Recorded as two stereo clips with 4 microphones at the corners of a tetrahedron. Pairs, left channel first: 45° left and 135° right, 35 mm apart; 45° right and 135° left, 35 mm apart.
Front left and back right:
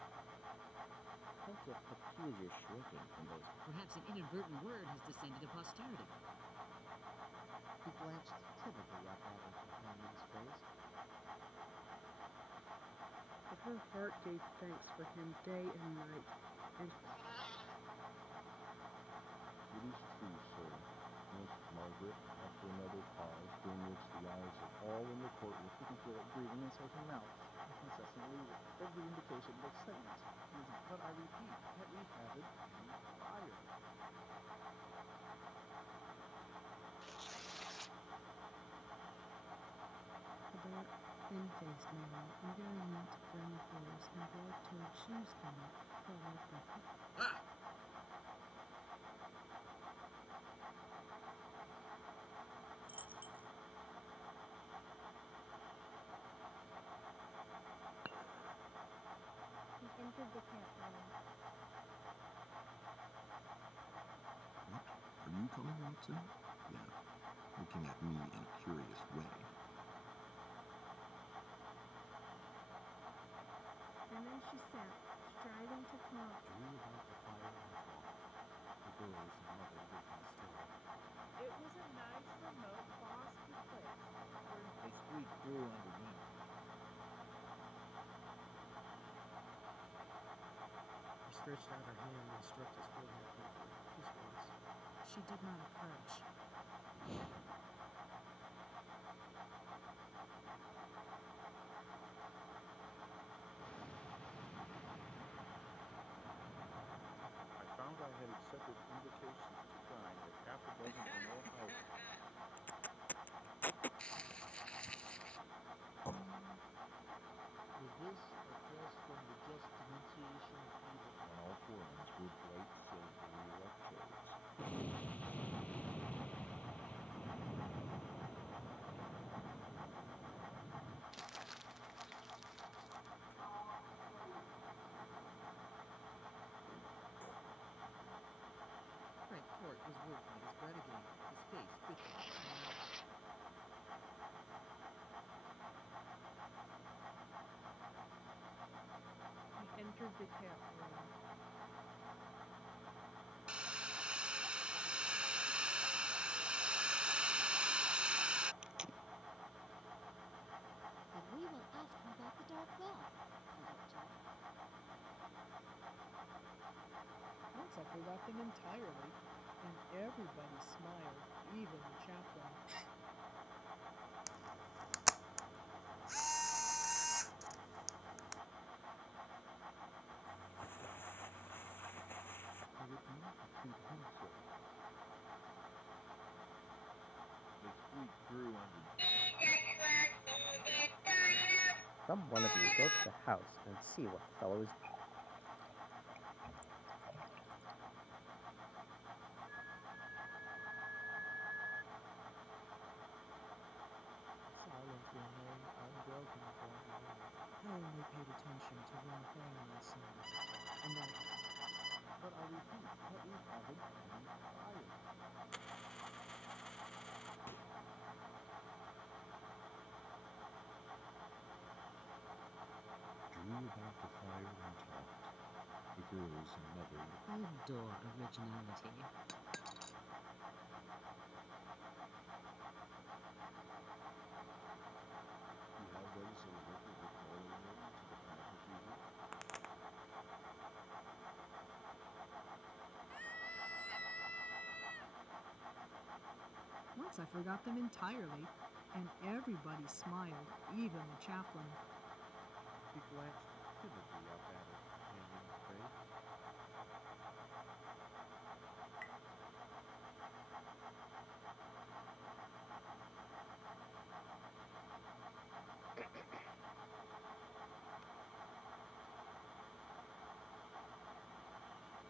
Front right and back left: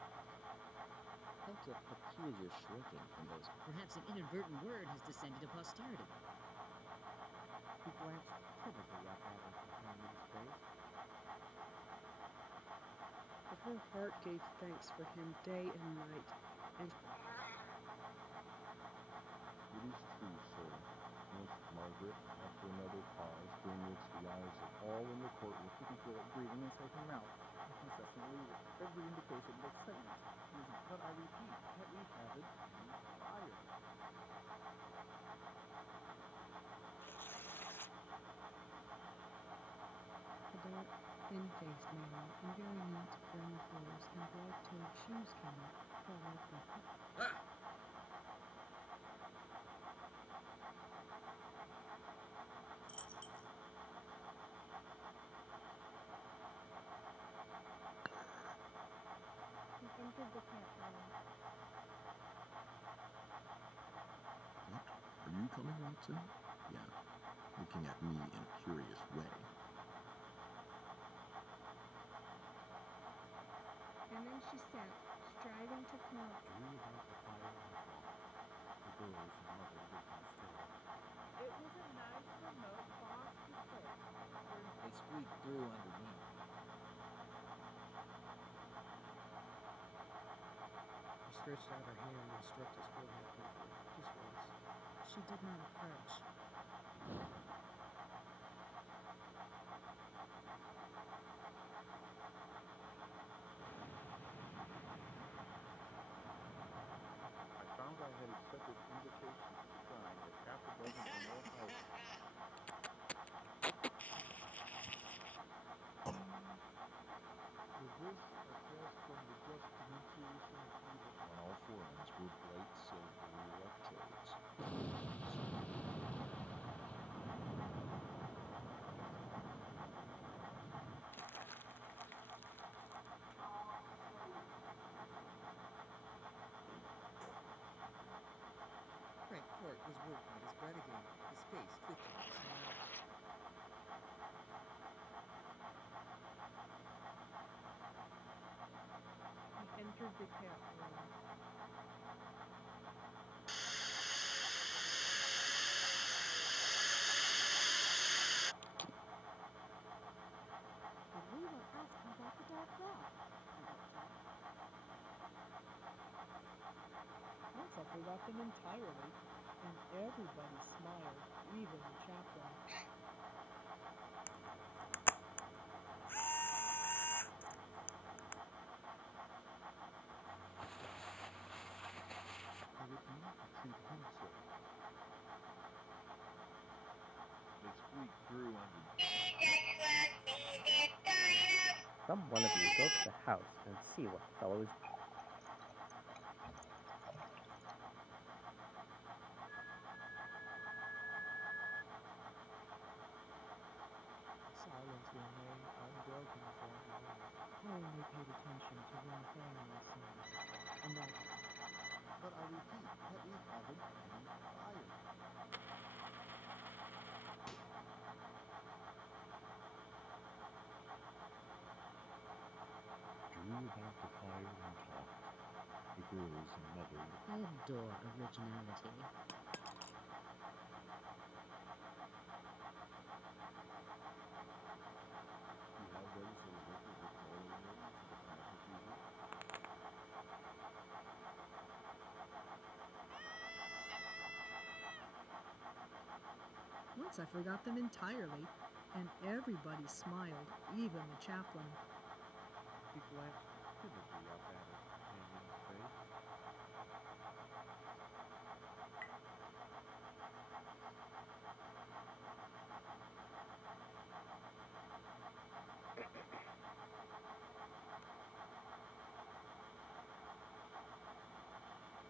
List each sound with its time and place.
1.5 s a man speaking: 45° left
3.7 s a man speaking: 155° right
7.8 s a man speaking: 130° left
13.5 s a woman speaking: 140° right
17.0 s a cat meowing: 25° right
19.7 s a man speaking: 85° left
25.8 s a man speaking: 25° right
30.9 s a man speaking: 70° right
37.0 s tearing paper: 45° right
40.5 s a woman speaking: 85° right
47.2 s a shout: 10° right
52.8 s a dropped coin: 100° right
58.0 s dishes clattering: 165° right
59.8 s a woman speaking: 55° right
64.7 s a man speaking: 95° left
74.1 s a woman speaking: 15° left
76.5 s a man speaking: 20° right
81.4 s a woman speaking: 45° right
84.8 s a man speaking: 115° right
91.3 s a man speaking: 85° right
95.0 s a woman speaking: 15° right
96.9 s a whoosh: 120° left
103.6 s an explosion: 15° right
107.6 s a man speaking: 50° right
110.8 s laughter: 35° left
112.6 s tape being pulled: 10° left
114.0 s crumpling: 15° right
116.0 s a clunk: 25° left
117.8 s a man speaking: 115° left
121.2 s a man speaking: 35° left
124.6 s an explosion: straight ahead
131.1 s crumpling: 55° right
133.3 s a sliding door: 65° left
139.3 s a woman speaking: 50° left
142.0 s tearing paper: 65° right
149.6 s a woman speaking: 35° right
153.5 s hammering: 135° right
158.6 s tape being pulled: 75° right
161.1 s a woman speaking: 45° right
167.5 s a woman speaking: 155° left
172.7 s a gasp: 170° left
174.3 s a camera shutter: 50° right
180.3 s crumpling: 35° left
182.8 s a man speaking: 20° left
187.6 s a man speaking: 10° left
189.0 s singing: 70° left
192.1 s a man speaking: 90° left
194.8 s a running tap: 115° right
199.5 s a flute: 90° right
204.5 s a woman speaking: 115° right
207.6 s a woman speaking: 130° left
210.2 s a violin: 155° left
212.2 s a man speaking: 130° right
215.5 s a dropped coin: 115° left
217.5 s a microwave: 30° left
223.3 s a man speaking: 150° left
227.3 s a woman speaking: 140° left
229.3 s a dropped coin: 35° right
235.8 s a man speaking: 20° right
239.3 s a pop: 120° left
243.1 s a scream: 85° left
247.0 s a woman speaking: 135° right
252.9 s a man speaking: 30° right
259.0 s tapping: 25° right
266.0 s throat clearing: 45° right